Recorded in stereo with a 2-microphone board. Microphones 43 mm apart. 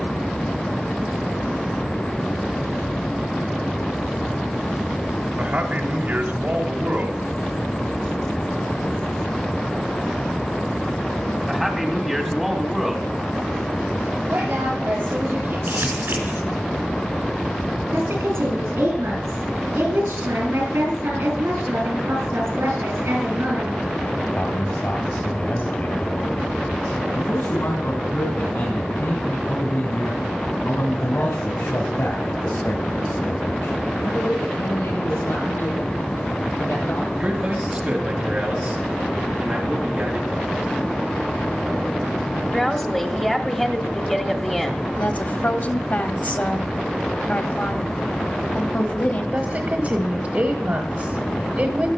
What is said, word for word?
A happy New Year's from all the world. A happy New Year's from all the world. Right now, as soon as you can. Just to continue to eight months. In which time my friends have as much love and hot stuff left as in mine. Robin stopped to see the escalator. The first remark of the river and anything over the year, no one can also shut back the circuit disadvantage. I believe it only was not included. That not? Your advice is good, like Morales, and I will be guided. Drowsily, he apprehended the beginning of the end. That's a frozen fact, son, cried Father. And both Lydia thus it continued eight months. In which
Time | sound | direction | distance
5.4 | a man speaking | 45° right (ahead or behind) | 1.8 m
11.5 | a man speaking | 5° right (ahead or behind) | 2 m
14.3 | a woman speaking | 50° right (ahead or behind) | 6.5 m
15.7 | crumpling | 65° right (ahead or behind) | 4 m
17.9 | a woman speaking | 75° right (ahead or behind) | 4.5 m
24.4 | a man speaking | 45° left (ahead or behind) | 1.6 m
27.1 | a man speaking | 55° left (ahead or behind) | 3 m
31.0 | a man speaking | 75° left (ahead or behind) | 4 m
34.0 | a man speaking | 70° left (ahead or behind) | 7.5 m
37.2 | a man speaking | 30° right (ahead or behind) | 3 m
42.5 | a woman speaking | 5° left (ahead or behind) | 1.3 m
45.0 | a woman speaking | 40° left (ahead or behind) | 1.1 m
49.3 | a woman speaking | 40° right (ahead or behind) | 1.1 m